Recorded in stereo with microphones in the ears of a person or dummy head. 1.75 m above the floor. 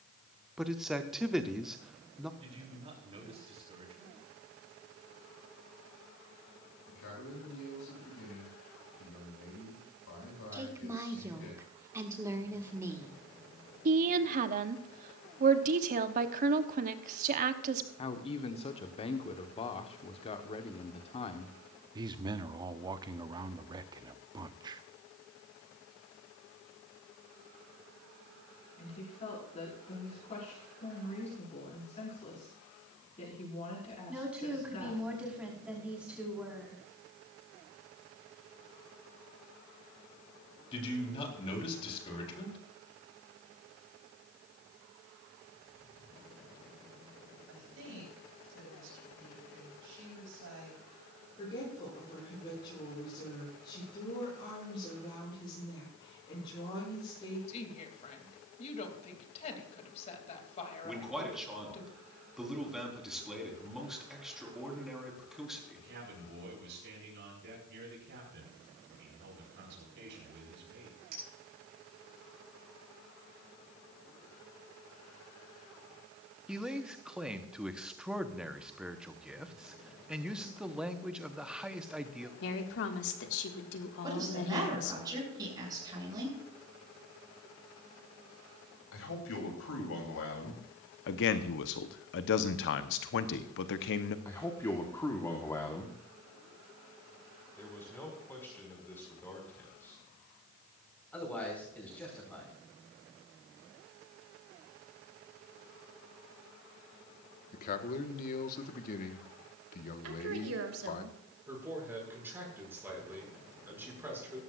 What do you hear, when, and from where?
0.6 s a man speaking: centre (ahead or behind), 0.8 m
2.4 s a man speaking: 30° right (ahead or behind), 3.5 m
6.9 s a man speaking: 75° left (ahead or behind), 7 m
10.5 s a woman speaking: 15° right (ahead or behind), 1.7 m
13.8 s a woman speaking: 45° right (ahead or behind), 1.0 m
18.0 s a man speaking: 35° left (ahead or behind), 1.2 m
21.9 s a man speaking: 25° right (ahead or behind), 0.7 m
28.8 s a woman speaking: 35° left (ahead or behind), 5 m
34.1 s a woman speaking: 5° right (ahead or behind), 4.5 m
40.7 s a man speaking: 30° left (ahead or behind), 4 m
47.5 s a woman speaking: 70° right (ahead or behind), 9 m
51.4 s a woman speaking: 30° left (ahead or behind), 8.5 m
57.5 s a woman speaking: 35° left (ahead or behind), 2.5 m
60.8 s a man speaking: 5° right (ahead or behind), 4 m
65.7 s a man speaking: 60° right (ahead or behind), 5.5 m
71.1 s a clink: 55° right (ahead or behind), 7 m
76.5 s a man speaking: 5° right (ahead or behind), 1.0 m
82.4 s a woman speaking: 70° left (ahead or behind), 1.8 m
84.0 s a woman speaking: 25° right (ahead or behind), 7.5 m
88.9 s a man speaking: 80° left, 3.5 m
91.1 s a man speaking: 60° left (ahead or behind), 0.9 m
94.2 s a man speaking: 15° left (ahead or behind), 1.3 m
97.6 s a man speaking: 10° left (ahead or behind), 5 m
101.1 s a man speaking: 10° left (ahead or behind), 6 m
107.5 s a man speaking: 45° left (ahead or behind), 1.4 m
110.0 s a woman speaking: 85° right, 2.5 m
111.5 s a man speaking: 15° right (ahead or behind), 6.5 m